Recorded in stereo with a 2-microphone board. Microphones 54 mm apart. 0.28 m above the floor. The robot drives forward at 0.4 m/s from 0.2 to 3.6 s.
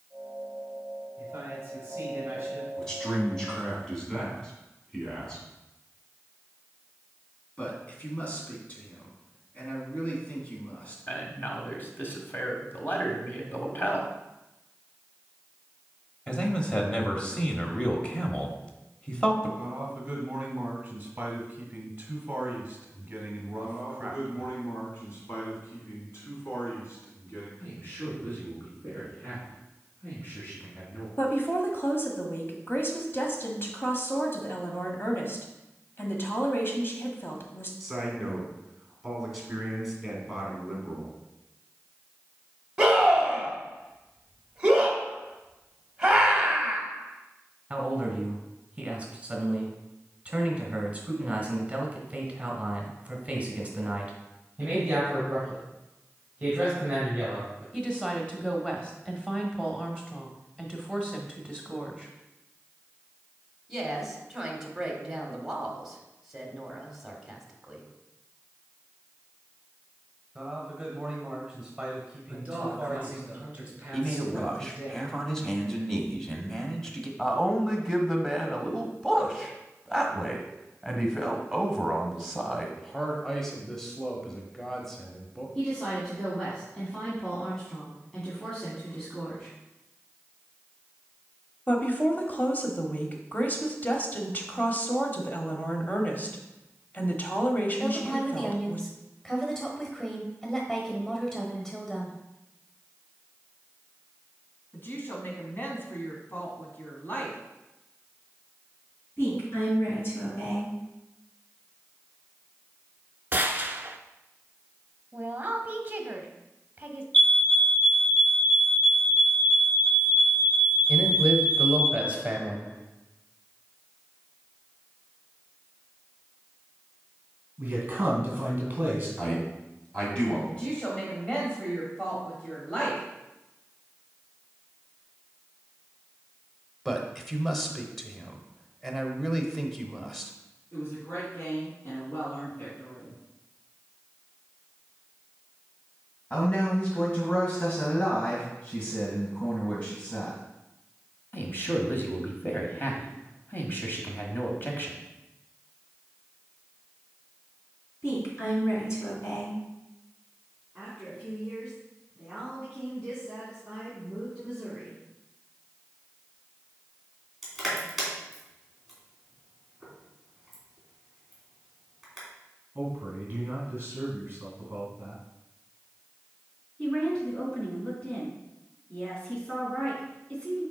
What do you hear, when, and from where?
1.2 s a man speaking: 40° right (ahead or behind), 2.5 m; by 2.7 s 35° right (ahead or behind), 3 m
2.8 s a man speaking: 15° left (ahead or behind), 2.5 m
7.6 s a man speaking: 30° left (ahead or behind), 2 m
11.1 s a man speaking: 40° left (ahead or behind), 1.4 m
16.3 s a man speaking: 20° left (ahead or behind), 1.0 m
19.6 s a man speaking: 25° right (ahead or behind), 1.2 m
23.6 s a man speaking: 65° left (ahead or behind), 3 m
27.6 s a man speaking: 40° left (ahead or behind), 3 m
31.2 s a woman speaking: 45° left (ahead or behind), 1.4 m
37.8 s a man speaking: 5° right (ahead or behind), 2.5 m
42.8 s a scream: 15° right (ahead or behind), 1.5 m
47.7 s a man speaking: 25° right (ahead or behind), 1.6 m
54.6 s a man speaking: 20° right (ahead or behind), 2.5 m
57.7 s a woman speaking: 10° left (ahead or behind), 1.5 m
63.7 s a woman speaking: 5° right (ahead or behind), 1.5 m
70.3 s a man speaking: 15° right (ahead or behind), 1.4 m
72.3 s a man speaking: 25° right (ahead or behind), 3 m
73.9 s a man speaking: 10° left (ahead or behind), 1.2 m
77.2 s a man speaking: 10° left (ahead or behind), 1.1 m
82.8 s a man speaking: 5° left (ahead or behind), 1.0 m
85.5 s a woman speaking: 10° left (ahead or behind), 2 m
91.7 s a woman speaking: 35° left (ahead or behind), 1.0 m
97.8 s a woman speaking: 10° left (ahead or behind), 1.3 m
104.7 s a woman speaking: 40° left (ahead or behind), 1.9 m
109.2 s a woman speaking: 45° left (ahead or behind), 3.5 m
113.3 s a gunshot: 40° right (ahead or behind), 0.6 m
115.1 s a woman speaking: 30° right (ahead or behind), 1.3 m
117.1 s a fire alarm: 25° left (ahead or behind), 2 m
120.9 s a man speaking: 25° right (ahead or behind), 1.0 m
127.6 s a man speaking: 35° right (ahead or behind), 2 m
129.2 s a man speaking: 15° left (ahead or behind), 2.5 m
130.5 s a woman speaking: 20° left (ahead or behind), 1.5 m
136.8 s a man speaking: 5° left (ahead or behind), 0.9 m
140.7 s a woman speaking: 40° left (ahead or behind), 2.5 m
146.3 s a man speaking: 30° left (ahead or behind), 2 m
151.3 s a man speaking: 40° left (ahead or behind), 1.3 m
158.0 s a woman speaking: 65° left (ahead or behind), 2.5 m
160.8 s a woman speaking: 5° left (ahead or behind), 3 m
167.4 s crushing: centre (ahead or behind), 2.5 m
172.8 s a man speaking: 30° right (ahead or behind), 2.5 m
176.8 s a woman speaking: 20° left (ahead or behind), 3 m